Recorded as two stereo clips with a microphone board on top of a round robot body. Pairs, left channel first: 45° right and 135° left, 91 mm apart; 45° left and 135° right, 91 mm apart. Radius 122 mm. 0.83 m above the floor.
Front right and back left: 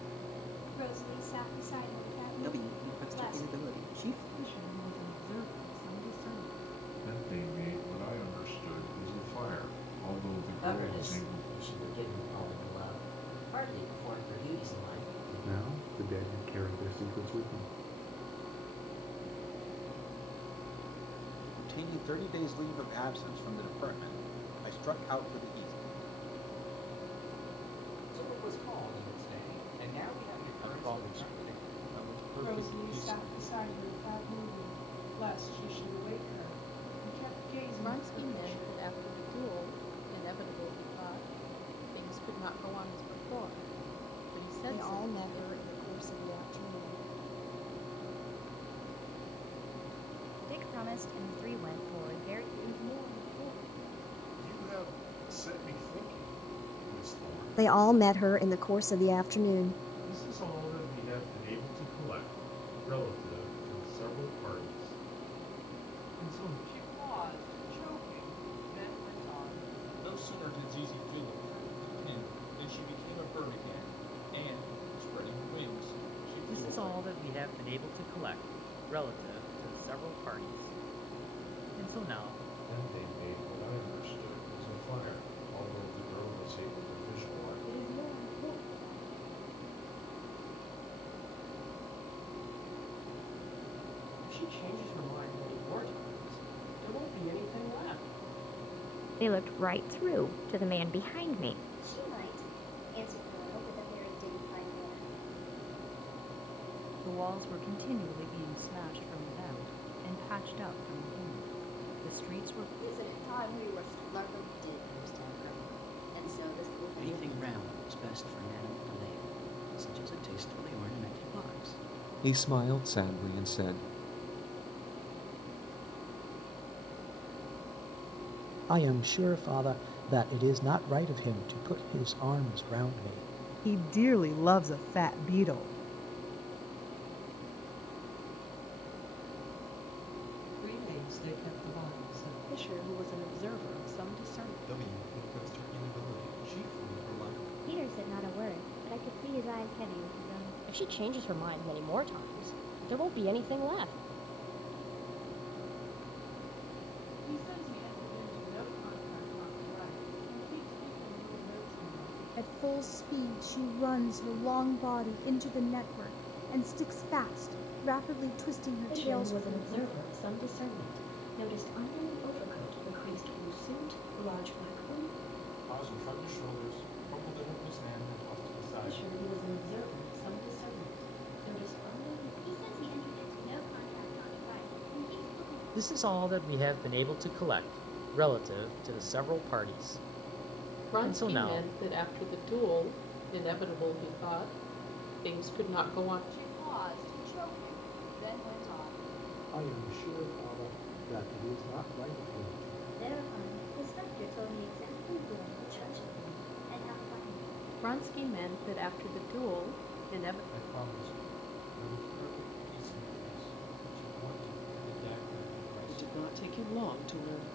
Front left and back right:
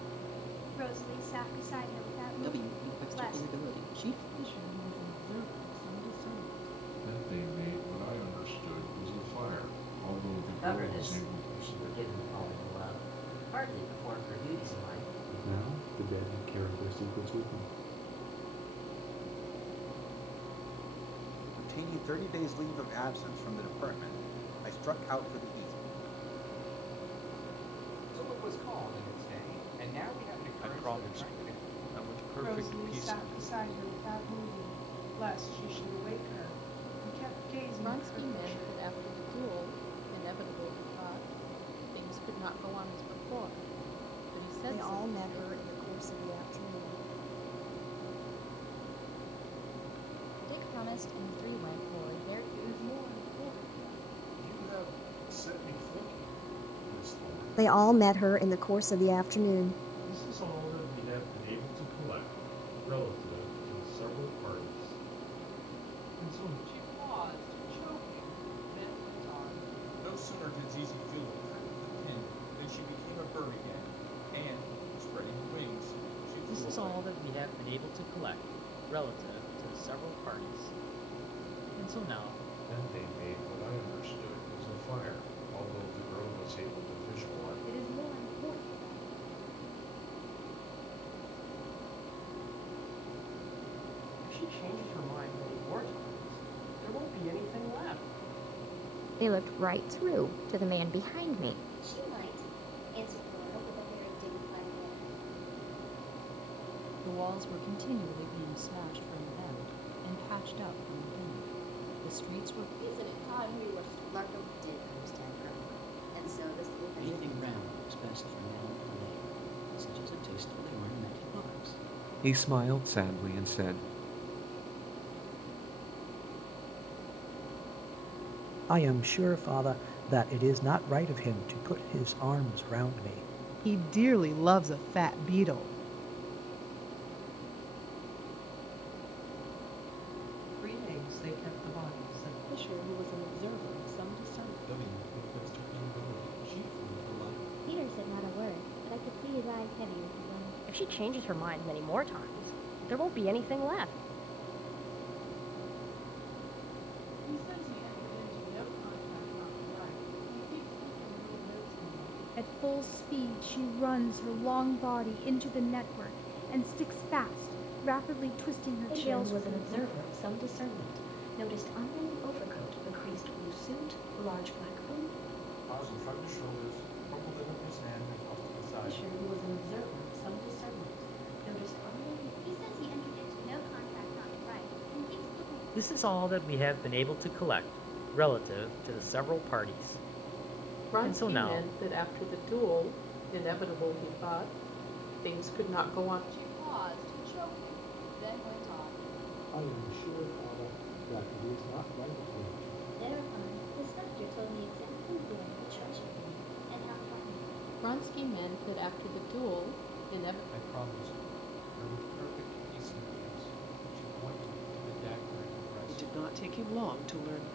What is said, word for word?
Rosalie sat beside him without moving. W. Extra inability. Chief fishing with a verb from defend. Tempting me, what I understood was a fire, although the girl was able to see. Hardly performed her duties in life. Now, the dead had carried their secrets with them. Obtaining thirty days leave of absence from the department, I struck out for the east. So it was calm the next day, and now we have returned to the traffic. I was perfectly peaceful. Rosalie sat beside her without moving, lest she should awake her. He kept gazing. Vronsky meant that after the duel, inevitable, he thought, things could not go on as before. But he said they all met her in the course of the afternoon. Dick promised, and the three went forward very with more before. You have set me forth. They all met her in the course of the afternoon. This is all that we have been able to collect relative to the several parties. And so she paused, choking, then went on. No sooner did Zizi feel the prick of the pin than she became a bird again, and, spreading her wings, she flew This is away. all that we have been able to collect relative to the several parties. And so now, then they made what I understood was a fire, although the girl was able to visualize. It is more important. If she changes her mind many more times, there won't be anything left. They looked right through to the man behind me. She might, answered Nora with a very dignified manner. The walls were continually being smashed from without and patched up from within. The streets were... Isn't it time we were... Larko did understand perfectly, and so this little visit... Anything round was best for an animate lady, such as a tastefully ornamented box. He smiled sadly and said, I am sure, Father, that it is not right of him to put his arms round me. He dearly loves a fat beetle. Three days they kept the bodies of Fisher, who was an observer of some discernment. W. with extra inability, chiefly for lack of... Peter said not a word, but I could see his eyes heavy with his own. If she changes her mind many more times, there won't be anything left. He says he entered into no contract not to write, and keeps taking little notes in the notebook. At full speed, she runs her long body into the network and sticks fast, rapidly twisting her tail. Fisher was an observer of some discernment, noticed under the overcoat of a creased blue suit, a large black hood. Haji shrugged his shoulders, crumpled it into his hand, and tossed it aside. Fisher, who was an observer of some discernment, noticed under the... He says he entered into no contract not to write, and keeps taking... This is all that we have been able to collect relative to the several parties. And so now... meant that after the duel, inevitable, he thought, things could not go on. She paused, choking, then went on. I am sure, Father, that it is not right of him to... Thereupon, his doctor told me exactly where the treasure lay, and how to find it. Vronsky meant that after the duel, inevitable... I promised, and with perfect peacefulness, to point to the dagger in the breast. It did not take him long to learn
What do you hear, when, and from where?
0.8 s a woman speaking: 30° right, 3.5 m
2.4 s a man speaking: 165° right, 2.5 m
4.4 s a woman speaking: 110° right, 9 m
7.0 s a man speaking: 110° right, 8.5 m
10.5 s a man speaking: 25° right, 7.5 m
15.3 s a man speaking: 155° right, 2 m
21.6 s a man speaking: 10° right, 2 m
28.1 s a man speaking: 55° right, 9.5 m
30.6 s a man speaking: 140° left, 1.5 m
32.4 s a woman speaking: 55° right, 7 m
37.8 s a woman speaking: 90° right, 1.4 m
44.7 s a woman speaking: 80° right, 1.7 m
50.5 s a woman speaking: 75° left, 1.3 m
52.5 s a woman speaking: 65° right, 3 m
54.4 s a man speaking: 140° right, 5.5 m
57.6 s a woman speaking: straight ahead, 0.7 m
60.1 s a man speaking: 95° right, 6.5 m
66.7 s a woman speaking: 115° right, 7 m
70.0 s a man speaking: 80° right, 4.5 m
76.5 s a man speaking: 160° right, 1.7 m
82.7 s a man speaking: 45° right, 5.5 m
87.7 s a woman speaking: 40° right, 3 m
94.2 s a woman speaking: 65° right, 7 m
99.2 s a woman speaking: 105° right, 0.8 m
101.8 s a woman speaking: 110° right, 9 m
107.0 s a woman speaking: 155° right, 1.3 m
112.8 s a woman speaking: 105° right, 2 m
114.1 s a woman speaking: 85° right, 3.5 m
117.0 s a man speaking: 140° right, 3 m
122.2 s a man speaking: 65° right, 1.2 m
128.7 s a man speaking: 165° left, 0.8 m
133.7 s a woman speaking: 65° right, 0.5 m
140.6 s a woman speaking: 60° right, 6 m
142.5 s a woman speaking: 140° right, 2.5 m
144.7 s a man speaking: 130° right, 4.5 m
147.7 s a woman speaking: 150° right, 1.4 m
150.7 s a woman speaking: 155° left, 0.6 m
157.2 s a woman speaking: 100° right, 5.5 m
162.4 s a woman speaking: 20° right, 0.9 m
168.9 s a woman speaking: 50° right, 8.5 m
175.7 s a man speaking: 10° right, 6.5 m
178.8 s a woman speaking: 45° right, 7 m
182.4 s a woman speaking: 50° right, 7 m
185.8 s a man speaking: 110° left, 1.2 m
190.9 s a woman speaking: 15° right, 3.5 m
196.3 s a woman speaking: 95° right, 4 m
199.5 s a man speaking: 10° left, 3 m
202.9 s a woman speaking: 110° right, 5 m
207.8 s a woman speaking: 25° left, 2 m
210.5 s a man speaking: 50° right, 7 m
215.9 s a woman speaking: 55° right, 2.5 m